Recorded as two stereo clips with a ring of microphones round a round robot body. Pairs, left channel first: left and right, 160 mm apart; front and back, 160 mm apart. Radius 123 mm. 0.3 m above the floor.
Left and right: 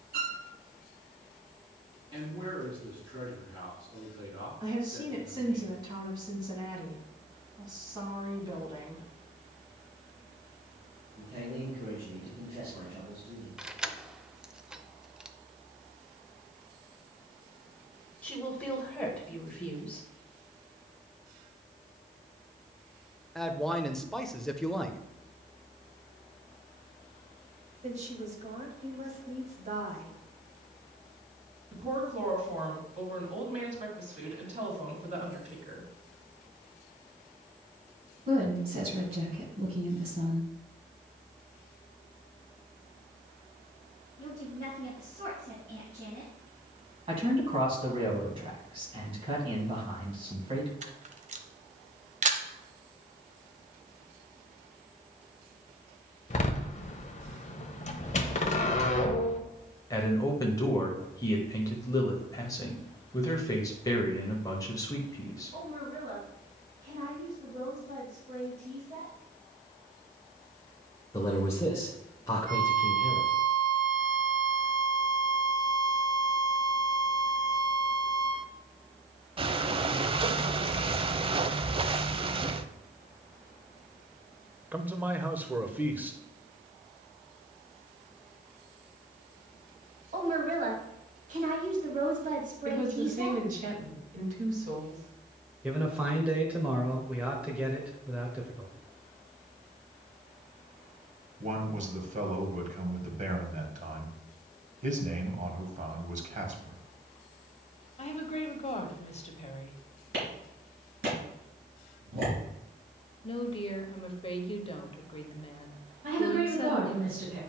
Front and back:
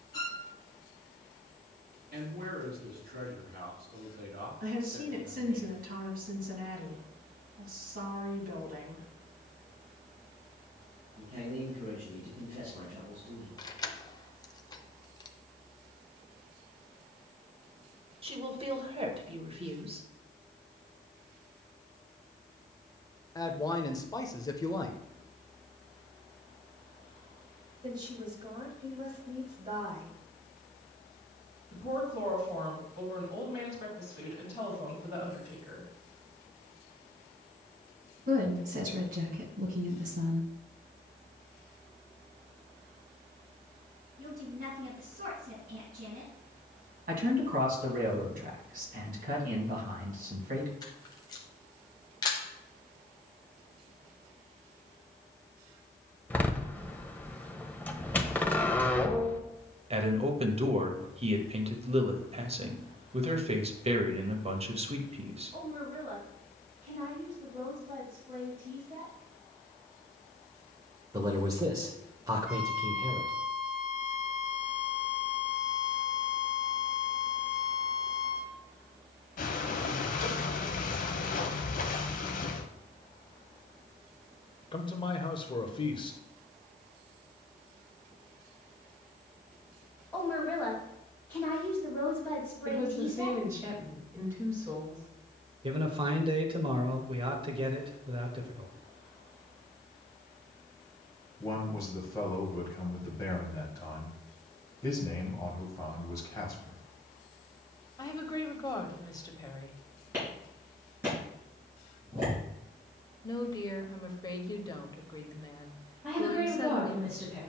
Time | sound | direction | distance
0.1 | a violin | 70° right | 1.7 m
2.1 | a man speaking | 155° right | 3.5 m
4.6 | a woman speaking | 155° right | 2.5 m
11.2 | a man speaking | 135° right | 3.5 m
13.6 | keys jangling | 10° right | 0.7 m
18.2 | a woman speaking | 165° left | 1.5 m
23.4 | a man speaking | 5° left | 0.9 m
27.8 | a woman speaking | 120° right | 1.9 m
31.7 | a woman speaking | 55° right | 4 m
38.3 | a woman speaking | 140° right | 2.5 m
44.2 | a woman speaking | 135° right | 3.5 m
47.1 | a man speaking | 150° right | 2.5 m
50.8 | a camera shutter | 65° right | 1.1 m
56.3 | a door slam | 75° left | 1.1 m
59.9 | a man speaking | 150° left | 1.3 m
65.5 | a woman speaking | 125° right | 2 m
71.1 | a man speaking | 140° left | 1.3 m
72.5 | a violin | 95° right | 2 m
79.4 | breathing | 35° right | 0.6 m
84.7 | a man speaking | 20° right | 1.0 m
90.1 | a woman speaking | 75° right | 2.5 m
92.7 | a woman speaking | 110° right | 2.5 m
95.6 | a man speaking | 165° right | 1.1 m
101.4 | a man speaking | 70° right | 2 m
108.0 | a woman speaking | 60° left | 1.5 m
110.1 | a clap | 100° right | 4 m
113.2 | a woman speaking | 55° left | 1.4 m
116.0 | a woman speaking | 105° right | 3.5 m